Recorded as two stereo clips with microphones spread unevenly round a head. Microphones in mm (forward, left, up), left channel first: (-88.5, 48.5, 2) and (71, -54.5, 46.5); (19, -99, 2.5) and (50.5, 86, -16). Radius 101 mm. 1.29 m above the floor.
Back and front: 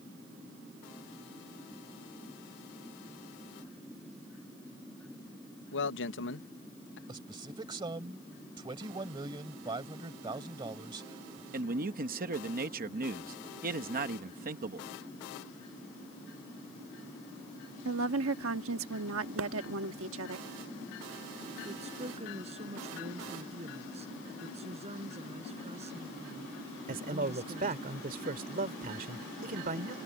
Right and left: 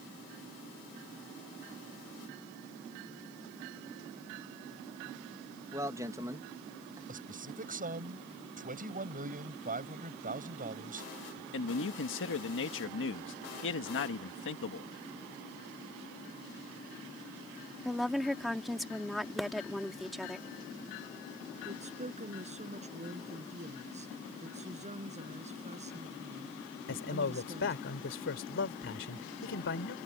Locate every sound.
5.7 s a man speaking: 155° left
7.1 s a man speaking: 35° left
11.5 s a man speaking: 80° right
17.9 s a woman speaking: 10° right
19.4 s a splash: 10° right
21.6 s a woman speaking: 25° left
26.9 s a man speaking: 80° right